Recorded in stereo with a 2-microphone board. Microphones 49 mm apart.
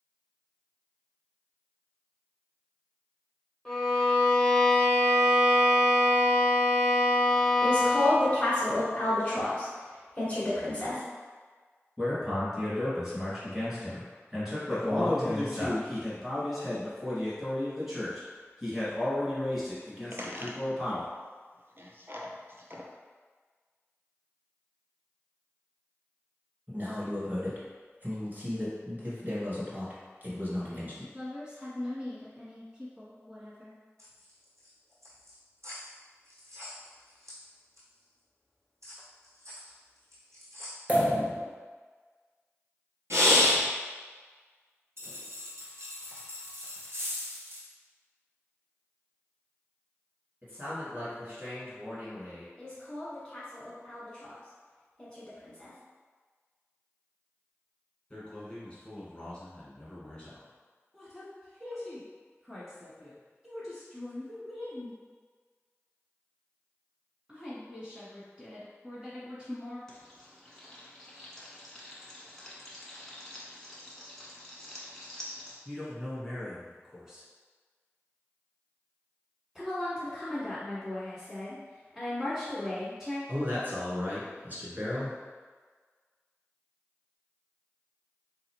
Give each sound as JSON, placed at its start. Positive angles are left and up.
{"t": 3.6, "sound": "a violin", "side_deg": 5, "distance_m": 0.8}
{"t": 7.6, "sound": "a woman speaking", "side_deg": 25, "distance_m": 1.8}
{"t": 12.0, "sound": "a man speaking", "side_deg": -5, "distance_m": 2.0}
{"t": 14.7, "sound": "a man speaking", "side_deg": -5, "distance_m": 1.8}
{"t": 20.1, "sound": "a squeak", "side_deg": -50, "distance_m": 0.5}
{"t": 26.7, "sound": "a man speaking", "side_deg": -40, "distance_m": 1.6}
{"t": 31.1, "sound": "a woman speaking", "side_deg": -20, "distance_m": 1.1}
{"t": 34.0, "sound": "tearing paper", "side_deg": -80, "distance_m": 1.7}
{"t": 40.9, "sound": "a pop", "side_deg": -35, "distance_m": 1.2}
{"t": 43.1, "sound": "breathing", "side_deg": -65, "distance_m": 1.5}
{"t": 45.0, "sound": "a dropped coin", "side_deg": -60, "distance_m": 1.3}
{"t": 50.4, "sound": "a man speaking", "side_deg": -30, "distance_m": 1.8}
{"t": 52.6, "sound": "a woman speaking", "side_deg": 20, "distance_m": 1.4}
{"t": 58.1, "sound": "a man speaking", "side_deg": 20, "distance_m": 1.3}
{"t": 60.9, "sound": "a woman speaking", "side_deg": -5, "distance_m": 1.1}
{"t": 67.3, "sound": "a woman speaking", "side_deg": -20, "distance_m": 1.6}
{"t": 69.9, "sound": "frying", "side_deg": 10, "distance_m": 0.9}
{"t": 75.7, "sound": "a man speaking", "side_deg": -10, "distance_m": 1.2}
{"t": 79.5, "sound": "a woman speaking", "side_deg": -15, "distance_m": 1.6}
{"t": 83.3, "sound": "a man speaking", "side_deg": -40, "distance_m": 1.5}